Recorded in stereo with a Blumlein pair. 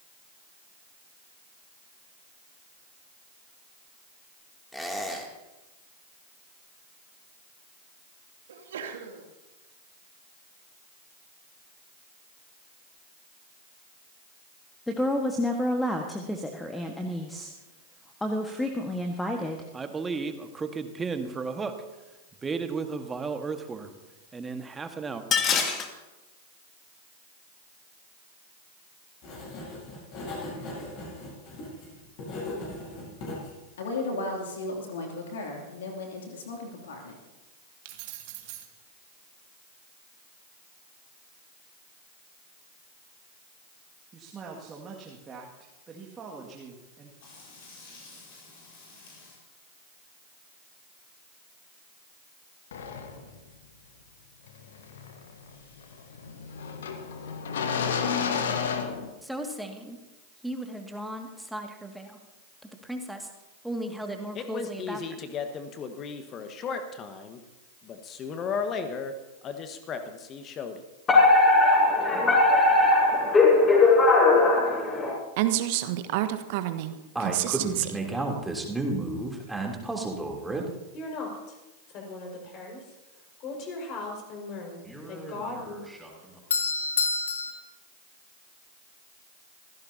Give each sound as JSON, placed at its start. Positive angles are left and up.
{"t": 4.7, "sound": "a squeak", "azimuth_deg": 5, "distance_m": 2.5}
{"t": 8.5, "sound": "a sneeze", "azimuth_deg": -60, "distance_m": 3.0}
{"t": 14.9, "sound": "a woman speaking", "azimuth_deg": 5, "distance_m": 1.5}
{"t": 19.7, "sound": "a man speaking", "azimuth_deg": -15, "distance_m": 1.6}
{"t": 25.3, "sound": "dishes clattering", "azimuth_deg": 30, "distance_m": 1.8}
{"t": 29.2, "sound": "writing", "azimuth_deg": 45, "distance_m": 10.0}
{"t": 33.8, "sound": "a woman speaking", "azimuth_deg": 60, "distance_m": 3.0}
{"t": 37.9, "sound": "keys jangling", "azimuth_deg": -45, "distance_m": 1.9}
{"t": 44.1, "sound": "a man speaking", "azimuth_deg": -20, "distance_m": 2.0}
{"t": 47.2, "sound": "frying", "azimuth_deg": 55, "distance_m": 10.0}
{"t": 52.7, "sound": "a sliding door", "azimuth_deg": 60, "distance_m": 1.4}
{"t": 59.2, "sound": "a woman speaking", "azimuth_deg": 0, "distance_m": 2.0}
{"t": 64.3, "sound": "a man speaking", "azimuth_deg": 30, "distance_m": 1.4}
{"t": 71.1, "sound": "a fire alarm", "azimuth_deg": 20, "distance_m": 7.5}
{"t": 75.4, "sound": "a woman speaking", "azimuth_deg": -50, "distance_m": 1.3}
{"t": 77.2, "sound": "a man speaking", "azimuth_deg": -5, "distance_m": 3.5}
{"t": 80.9, "sound": "a woman speaking", "azimuth_deg": 35, "distance_m": 5.5}
{"t": 84.8, "sound": "a man speaking", "azimuth_deg": 0, "distance_m": 6.0}
{"t": 86.5, "sound": "a doorbell", "azimuth_deg": 70, "distance_m": 1.4}